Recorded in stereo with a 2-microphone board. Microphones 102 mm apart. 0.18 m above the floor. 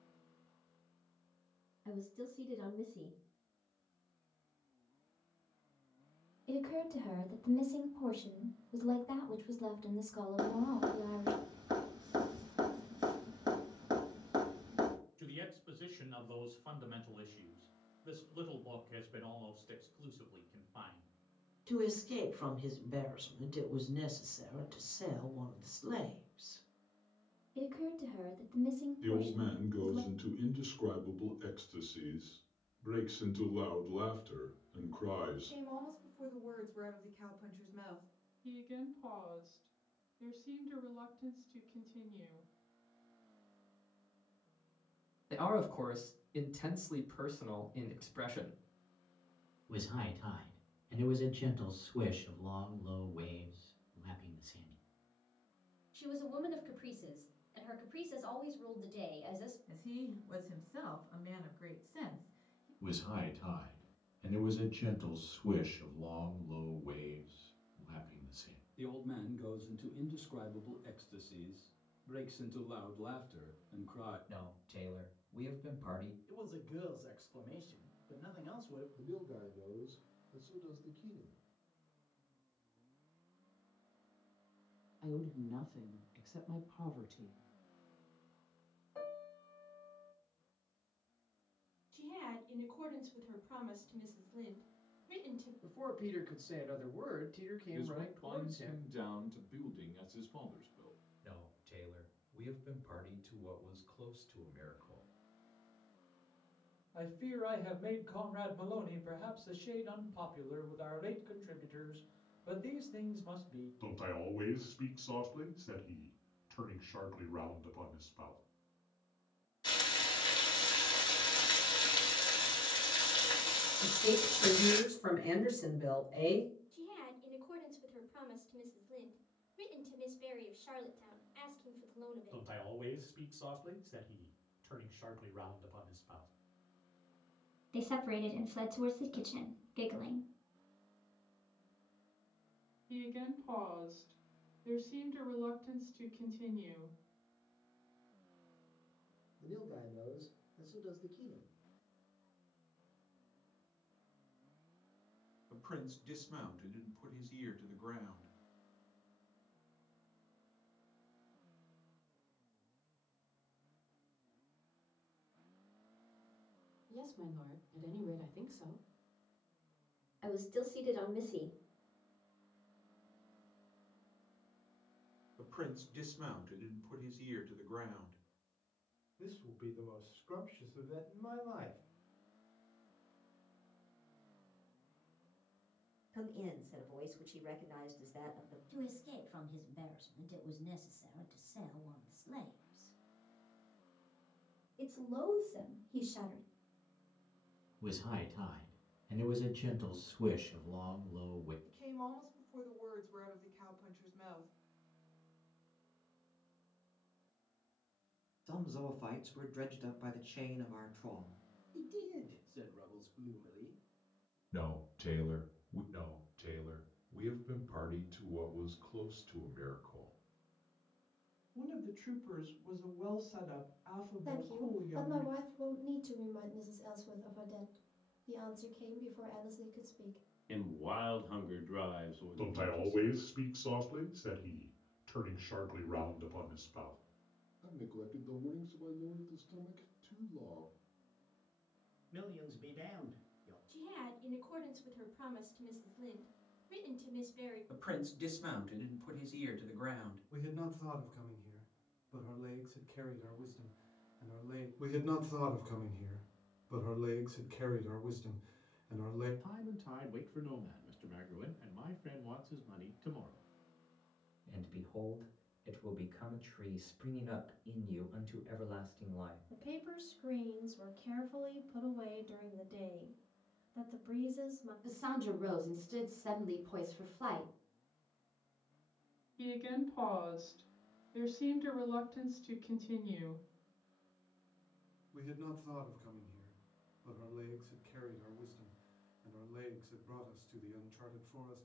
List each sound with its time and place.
1.9 s a woman speaking: 20° left (ahead or behind), 1.8 m
6.5 s a woman speaking: 30° left (ahead or behind), 1.3 m
10.4 s dripping: 40° right (ahead or behind), 0.9 m
15.2 s a man speaking: 25° right (ahead or behind), 1.2 m
21.7 s a woman speaking: 10° right (ahead or behind), 1.5 m
27.6 s a woman speaking: 10° right (ahead or behind), 1.6 m
29.0 s a man speaking: 5° right (ahead or behind), 1.7 m
35.4 s a woman speaking: 15° left (ahead or behind), 1.6 m
38.4 s a woman speaking: centre (ahead or behind), 1.5 m
45.3 s a man speaking: 15° left (ahead or behind), 1.3 m
49.7 s a man speaking: 15° left (ahead or behind), 1.9 m
55.9 s a woman speaking: 30° left (ahead or behind), 1.8 m
59.7 s a woman speaking: 35° left (ahead or behind), 2.0 m
62.8 s a man speaking: 35° left (ahead or behind), 1.9 m
68.8 s a man speaking: 15° left (ahead or behind), 1.2 m
74.3 s a man speaking: 5° right (ahead or behind), 1.9 m
76.3 s a man speaking: 25° left (ahead or behind), 1.6 m
79.0 s a man speaking: 20° right (ahead or behind), 1.4 m
85.0 s a woman speaking: centre (ahead or behind), 1.0 m
89.0 s a piano: 20° left (ahead or behind), 0.8 m
91.9 s a woman speaking: 20° left (ahead or behind), 1.8 m
95.6 s a man speaking: 10° left (ahead or behind), 1.5 m
97.7 s a man speaking: centre (ahead or behind), 1.2 m
101.2 s a man speaking: 5° right (ahead or behind), 1.5 m
106.9 s a man speaking: 30° left (ahead or behind), 1.3 m
113.8 s a man speaking: 40° left (ahead or behind), 1.3 m
119.6 s frying: 50° left (ahead or behind), 0.8 m
123.8 s a woman speaking: 25° left (ahead or behind), 1.9 m
126.7 s a woman speaking: 10° left (ahead or behind), 1.4 m
132.3 s a man speaking: 25° right (ahead or behind), 1.3 m
137.7 s a woman speaking: 5° right (ahead or behind), 1.9 m
142.9 s a woman speaking: 25° right (ahead or behind), 1.4 m
149.4 s a man speaking: 5° left (ahead or behind), 1.8 m
155.5 s a man speaking: 5° left (ahead or behind), 1.1 m
166.9 s a woman speaking: 30° right (ahead or behind), 1.2 m
170.2 s a woman speaking: 10° left (ahead or behind), 1.2 m
175.4 s a man speaking: 25° right (ahead or behind), 1.2 m
179.2 s a man speaking: 15° left (ahead or behind), 1.3 m
186.1 s a woman speaking: 15° right (ahead or behind), 1.2 m
188.7 s a woman speaking: 25° left (ahead or behind), 1.3 m
194.8 s a woman speaking: 30° left (ahead or behind), 1.3 m
197.8 s a man speaking: 40° right (ahead or behind), 1.5 m
201.7 s a woman speaking: centre (ahead or behind), 1.4 m
208.5 s a man speaking: 15° left (ahead or behind), 1.4 m
211.7 s a man speaking: 25° right (ahead or behind), 1.4 m
214.5 s a man speaking: 25° left (ahead or behind), 1.3 m
215.9 s a man speaking: 25° right (ahead or behind), 1.4 m
221.6 s a woman speaking: centre (ahead or behind), 1.4 m
224.2 s a woman speaking: 15° right (ahead or behind), 1.7 m
230.5 s a man speaking: centre (ahead or behind), 1.0 m
232.4 s a man speaking: 35° left (ahead or behind), 1.5 m
237.6 s a man speaking: 35° left (ahead or behind), 1.8 m
242.1 s a man speaking: 10° right (ahead or behind), 2.0 m
243.7 s a woman speaking: 20° left (ahead or behind), 1.7 m
247.7 s a man speaking: 5° left (ahead or behind), 1.7 m
250.3 s a man speaking: 30° left (ahead or behind), 1.5 m
254.8 s a man speaking: 10° right (ahead or behind), 1.8 m
259.4 s a man speaking: 5° left (ahead or behind), 1.0 m
264.5 s a man speaking: 5° right (ahead or behind), 1.9 m
269.5 s a woman speaking: 25° right (ahead or behind), 1.2 m
274.8 s a woman speaking: 30° right (ahead or behind), 1.4 m
279.4 s a woman speaking: 35° left (ahead or behind), 1.8 m
285.1 s a man speaking: 15° right (ahead or behind), 1.9 m